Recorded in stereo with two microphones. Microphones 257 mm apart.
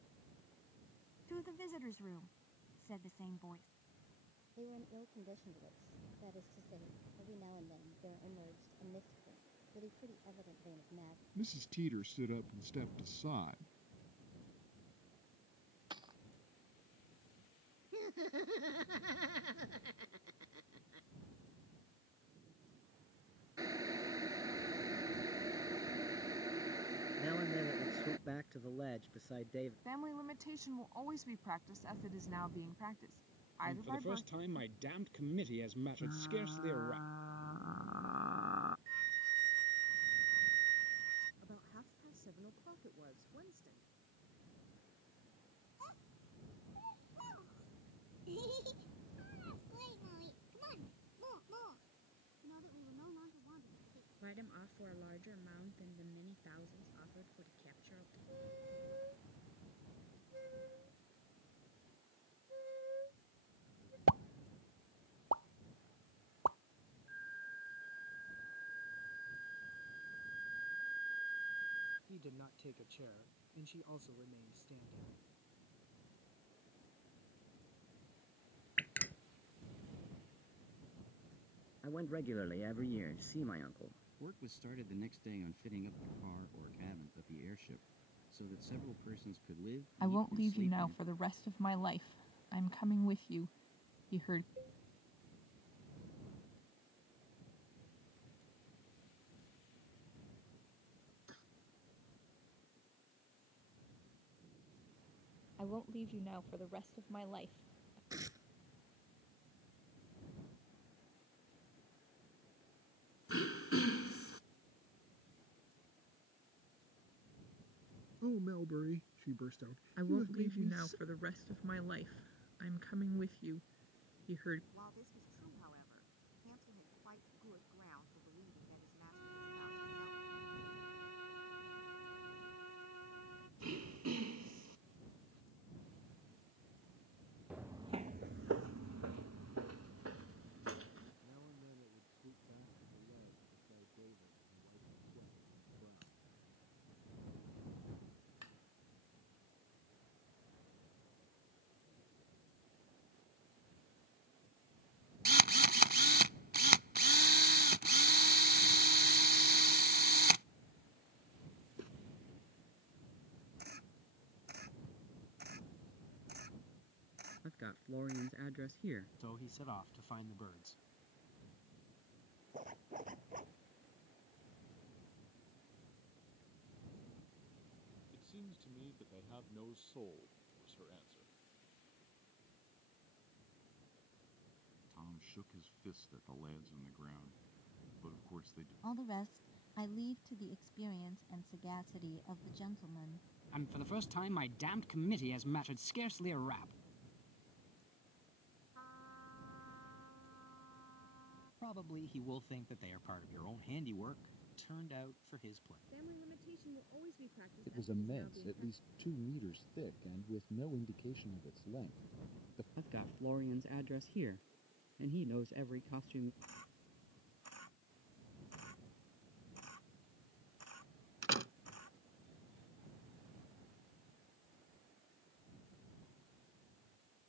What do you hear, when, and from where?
1.3 s a woman speaking: 10° left (ahead or behind)
4.6 s a woman speaking: 25° right (ahead or behind)
11.3 s a man speaking: 30° right (ahead or behind)
15.9 s a dropped coin: 15° right (ahead or behind)
17.9 s laughter: 65° right (ahead or behind)
23.6 s boiling: 15° right (ahead or behind)
27.2 s a man speaking: centre (ahead or behind)
29.9 s a woman speaking: 10° right (ahead or behind)
33.6 s a man speaking: 45° right (ahead or behind)
36.0 s frying: 60° left (ahead or behind)
38.9 s a flute: 75° right (ahead or behind)
41.4 s a woman speaking: 50° right (ahead or behind)
45.8 s a child speaking: 70° right (ahead or behind)
52.4 s a woman speaking: 75° right (ahead or behind)
54.2 s a woman speaking: 55° right (ahead or behind)
58.3 s a squeak: 45° right (ahead or behind)
64.1 s a pop: 65° right (ahead or behind)
67.1 s a flute: 55° right (ahead or behind)
72.1 s a man speaking: 75° right (ahead or behind)
78.8 s dripping: 5° left (ahead or behind)
81.8 s a man speaking: 10° left (ahead or behind)
84.2 s a man speaking: 35° right (ahead or behind)
90.0 s a woman speaking: 20° left (ahead or behind)
94.6 s a cowbell: 35° right (ahead or behind)
101.3 s a gunshot: 55° right (ahead or behind)
105.6 s a woman speaking: centre (ahead or behind)
108.1 s tearing paper: 15° right (ahead or behind)
113.3 s throat clearing: 55° left (ahead or behind)
118.2 s a man speaking: 50° right (ahead or behind)
120.0 s a woman speaking: 50° right (ahead or behind)
124.7 s a woman speaking: 80° right
129.1 s a violin: 75° right (ahead or behind)
133.6 s throat clearing: 80° right
137.5 s footsteps: 5° right (ahead or behind); by 141.1 s 50° right (ahead or behind)
141.2 s a man speaking: 80° right
146.0 s a dropped coin: 70° right (ahead or behind)
148.4 s tapping: 80° right
155.2 s a drill: 35° right (ahead or behind)
161.8 s footsteps: 70° right (ahead or behind)
163.6 s a camera shutter: 40° right (ahead or behind)
167.4 s a man speaking: 45° right (ahead or behind)
169.2 s a man speaking: 20° left (ahead or behind)
172.5 s a zipper: 30° right (ahead or behind)
178.1 s a man speaking: 5° right (ahead or behind)
184.9 s a man speaking: 5° right (ahead or behind)
188.8 s a woman speaking: 15° left (ahead or behind)
193.5 s a man speaking: 25° left (ahead or behind)
198.8 s a trumpet: 80° right
201.6 s a man speaking: 25° left (ahead or behind)
205.9 s a woman speaking: 60° right (ahead or behind)
207.7 s a man speaking: 20° left (ahead or behind)
212.8 s a man speaking: 65° right (ahead or behind)
216.4 s a camera shutter: 70° right (ahead or behind)
221.2 s a door slam: 50° right (ahead or behind)